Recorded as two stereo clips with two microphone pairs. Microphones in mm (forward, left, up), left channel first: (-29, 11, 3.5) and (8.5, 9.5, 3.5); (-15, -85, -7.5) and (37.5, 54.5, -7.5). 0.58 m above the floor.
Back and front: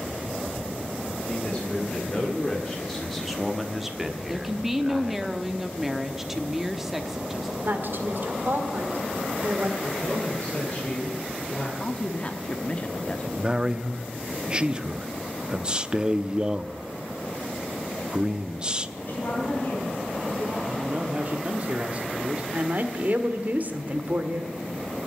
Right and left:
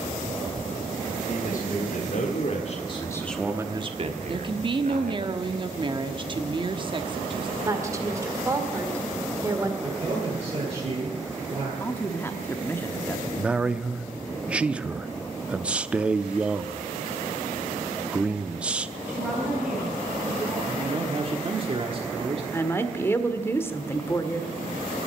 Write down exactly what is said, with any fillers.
He has moved in no direction since this woman has been here. There can be no narrowing of marriage to mere sex adjustment. Not to Mister Faulkner. I'll do that with your permission. Marry her, cheat her, and stay young. Greens. I might be able to do something for you.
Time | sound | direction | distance
1.3 | a man speaking | 105° right | 3.5 m
4.3 | a woman speaking | 75° left | 1.0 m
7.7 | a woman speaking | 5° left | 2 m
9.8 | a man speaking | 115° left | 10 m
11.8 | a man speaking | 170° right | 1.1 m
13.4 | a man speaking | 5° right | 0.6 m
19.1 | a woman speaking | 150° left | 4 m
20.7 | a man speaking | 35° left | 1.3 m
22.5 | a woman speaking | 40° right | 1.3 m